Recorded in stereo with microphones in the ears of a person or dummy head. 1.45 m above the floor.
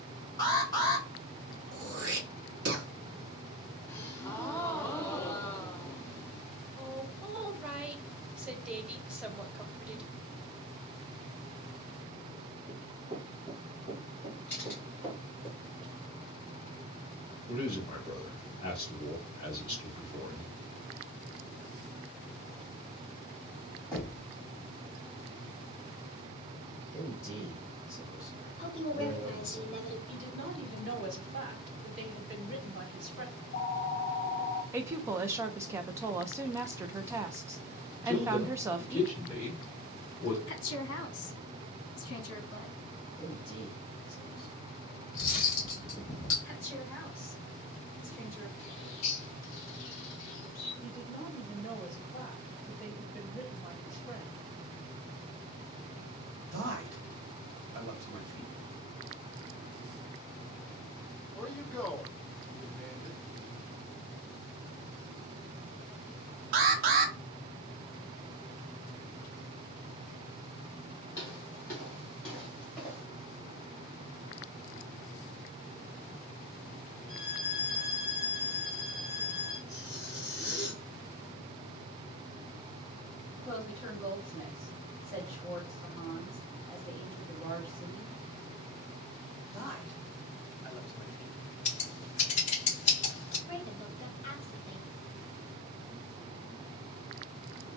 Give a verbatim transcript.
Oh. Oh, all right, said Davy, somewhat comforted. What is it, my brother? Asked the wolf as it stood before him. Indeed, said Lucy. How he will recognize the inevitable. He did not even know as a fact that they had been written by his friend. A pupil as sharp as Capitola soon mastered her tasks, and Tilda, found herself kitchen maid. What? That's your house, the stranger replied. Indeed, said Lucy. That's your house, the stranger replied. He did not even know as a fact that they had been written by his friend. Died. I leapt to my feet. Where are you going? He demanded. Suppose we turn goldsmiths, said Schwartz to Hans as they entered the large city. Died. I leapt to my feet. Raven looked up absently.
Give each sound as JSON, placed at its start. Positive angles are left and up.
{"t": 0.4, "sound": "an alarm", "side_deg": 20, "distance_m": 1.5}
{"t": 1.7, "sound": "throat clearing", "side_deg": -70, "distance_m": 1.0}
{"t": 3.9, "sound": "a gasp", "side_deg": 10, "distance_m": 0.5}
{"t": 6.8, "sound": "a woman speaking", "side_deg": -10, "distance_m": 1.0}
{"t": 12.7, "sound": "running footsteps", "side_deg": -30, "distance_m": 1.6}
{"t": 14.5, "sound": "a camera shutter", "side_deg": 5, "distance_m": 2.5}
{"t": 17.5, "sound": "a man speaking", "side_deg": 35, "distance_m": 2.0}
{"t": 23.9, "sound": "knocking", "side_deg": 0, "distance_m": 2.5}
{"t": 26.9, "sound": "a man speaking", "side_deg": 15, "distance_m": 2.0}
{"t": 28.6, "sound": "a woman speaking", "side_deg": 35, "distance_m": 1.5}
{"t": 30.1, "sound": "a woman speaking", "side_deg": -75, "distance_m": 1.5}
{"t": 33.4, "sound": "a phone ringing", "side_deg": 45, "distance_m": 0.5}
{"t": 34.7, "sound": "a woman speaking", "side_deg": -15, "distance_m": 0.5}
{"t": 38.0, "sound": "a man speaking", "side_deg": 5, "distance_m": 1.9}
{"t": 40.5, "sound": "a woman speaking", "side_deg": 60, "distance_m": 1.0}
{"t": 43.2, "sound": "a man speaking", "side_deg": 30, "distance_m": 2.5}
{"t": 45.1, "sound": "cutlery clinking", "side_deg": 25, "distance_m": 0.8}
{"t": 46.5, "sound": "a woman speaking", "side_deg": 10, "distance_m": 2.5}
{"t": 48.6, "sound": "a bird", "side_deg": 45, "distance_m": 0.5}
{"t": 50.8, "sound": "a woman speaking", "side_deg": 30, "distance_m": 2.5}
{"t": 56.5, "sound": "a man speaking", "side_deg": -75, "distance_m": 1.3}
{"t": 61.3, "sound": "a man speaking", "side_deg": 5, "distance_m": 1.6}
{"t": 66.5, "sound": "an alarm", "side_deg": -60, "distance_m": 0.8}
{"t": 71.2, "sound": "footsteps", "side_deg": 15, "distance_m": 1.8}
{"t": 77.1, "sound": "a violin", "side_deg": 20, "distance_m": 2.5}
{"t": 79.7, "sound": "a zipper", "side_deg": 15, "distance_m": 1.1}
{"t": 83.3, "sound": "a woman speaking", "side_deg": 15, "distance_m": 1.8}
{"t": 89.5, "sound": "a man speaking", "side_deg": 10, "distance_m": 3.0}
{"t": 91.7, "sound": "scissors", "side_deg": 40, "distance_m": 0.5}
{"t": 93.5, "sound": "a woman speaking", "side_deg": 40, "distance_m": 2.5}